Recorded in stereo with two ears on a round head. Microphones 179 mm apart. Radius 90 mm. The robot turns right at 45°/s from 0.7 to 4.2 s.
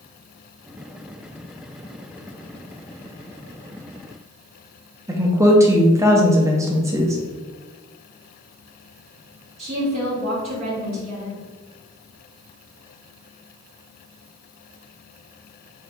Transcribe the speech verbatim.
I can quote to you thousands of instances. She and Philip walked to Redmond together.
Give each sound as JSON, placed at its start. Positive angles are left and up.
{"t": 5.1, "sound": "a woman speaking", "side_deg": -15, "distance_m": 0.8}
{"t": 9.6, "sound": "a woman speaking", "side_deg": -35, "distance_m": 1.5}